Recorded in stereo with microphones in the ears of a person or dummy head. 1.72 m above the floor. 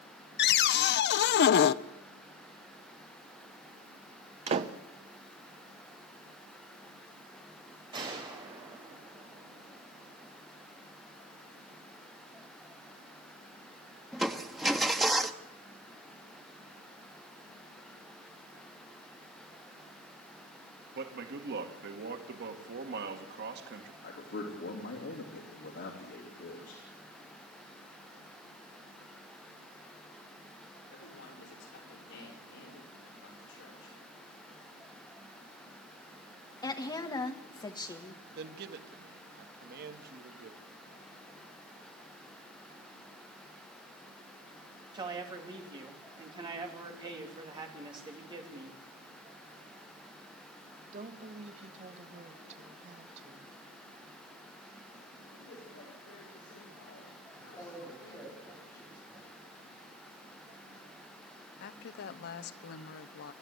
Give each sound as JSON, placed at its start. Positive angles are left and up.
{"t": 0.4, "sound": "a cupboard door", "side_deg": 65, "distance_m": 0.6}
{"t": 4.5, "sound": "a door slam", "side_deg": -30, "distance_m": 1.0}
{"t": 7.9, "sound": "a gunshot", "side_deg": -20, "distance_m": 4.0}
{"t": 14.1, "sound": "crushing", "side_deg": 0, "distance_m": 0.9}
{"t": 20.9, "sound": "a man speaking", "side_deg": -70, "distance_m": 1.8}
{"t": 24.0, "sound": "a man speaking", "side_deg": 80, "distance_m": 3.0}
{"t": 30.9, "sound": "a man speaking", "side_deg": 75, "distance_m": 7.5}
{"t": 36.6, "sound": "a woman speaking", "side_deg": 30, "distance_m": 1.7}
{"t": 38.4, "sound": "a man speaking", "side_deg": -65, "distance_m": 1.4}
{"t": 44.9, "sound": "a man speaking", "side_deg": -25, "distance_m": 3.0}
{"t": 50.9, "sound": "a woman speaking", "side_deg": -45, "distance_m": 1.9}
{"t": 55.3, "sound": "a man speaking", "side_deg": 75, "distance_m": 7.5}
{"t": 57.3, "sound": "a man speaking", "side_deg": 15, "distance_m": 9.5}
{"t": 61.6, "sound": "a woman speaking", "side_deg": 70, "distance_m": 0.9}